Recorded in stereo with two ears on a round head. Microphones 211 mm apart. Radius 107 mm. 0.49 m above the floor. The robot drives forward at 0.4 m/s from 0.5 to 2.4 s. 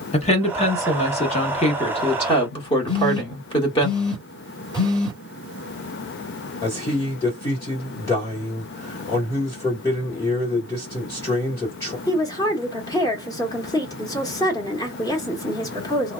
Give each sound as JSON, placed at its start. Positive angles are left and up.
{"t": 0.1, "sound": "a woman speaking", "side_deg": 30, "distance_m": 0.9}
{"t": 2.9, "sound": "a phone buzzing", "side_deg": 20, "distance_m": 1.6}
{"t": 6.6, "sound": "a man speaking", "side_deg": 15, "distance_m": 1.8}
{"t": 12.1, "sound": "a woman speaking", "side_deg": 15, "distance_m": 1.0}